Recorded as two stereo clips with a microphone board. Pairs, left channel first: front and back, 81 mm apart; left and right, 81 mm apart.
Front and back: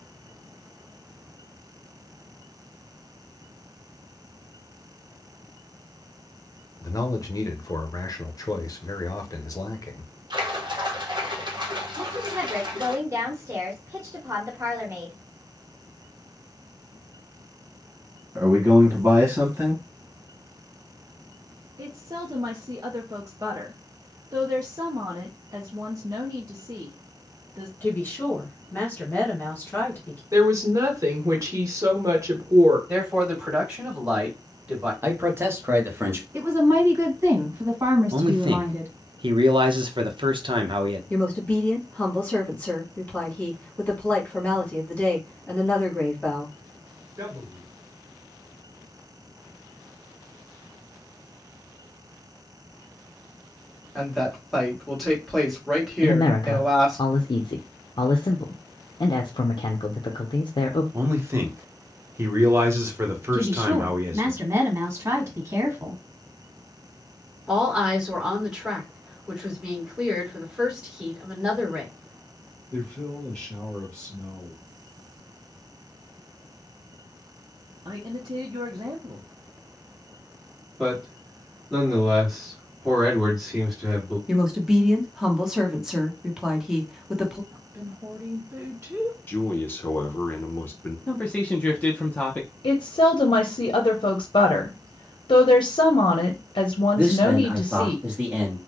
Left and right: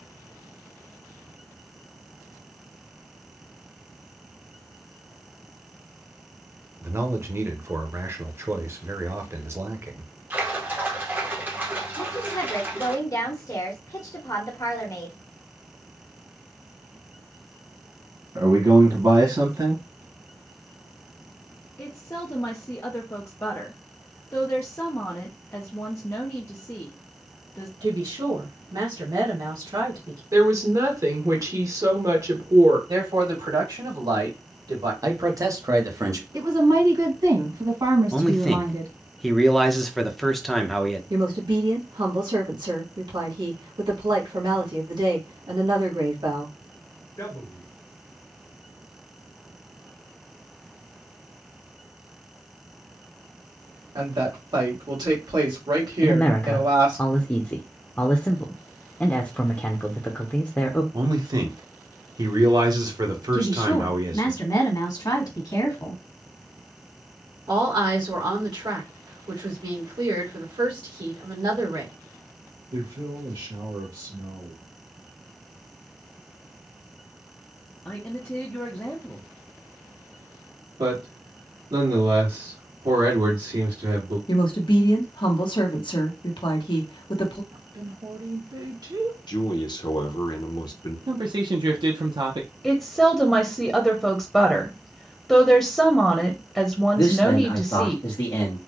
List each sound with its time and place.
6.8 s a man speaking: 40° right, 0.8 m
10.3 s a splash: 155° right, 0.8 m
12.0 s a woman speaking: 125° left, 1.4 m
18.4 s a man speaking: 130° right, 1.5 m
21.8 s a woman speaking: 140° left, 0.6 m
27.8 s a woman speaking: 65° right, 1.8 m
30.3 s a woman speaking: 135° right, 1.0 m
32.9 s a man speaking: 105° right, 2 m
35.0 s a man speaking: 125° right, 0.8 m
36.3 s a woman speaking: 125° right, 1.6 m
38.1 s a man speaking: straight behind, 0.7 m
41.1 s a woman speaking: 70° right, 1.6 m
47.2 s a man speaking: 130° left, 1.4 m
54.0 s a woman speaking: 90° right, 1.7 m
56.0 s a man speaking: 20° left, 0.5 m
60.9 s a man speaking: 125° right, 1.1 m
63.3 s a woman speaking: 125° left, 1.7 m
67.5 s a woman speaking: 100° right, 1.9 m
72.7 s a man speaking: 75° right, 1.5 m
77.8 s a man speaking: 150° left, 0.7 m
80.8 s a man speaking: 90° right, 1.6 m
84.3 s a woman speaking: 95° left, 1.0 m
87.5 s a woman speaking: 120° right, 1.6 m
89.3 s a man speaking: 65° left, 0.7 m
91.1 s a man speaking: 70° right, 0.6 m
92.6 s a woman speaking: straight ahead, 0.7 m
97.0 s a man speaking: 110° left, 1.1 m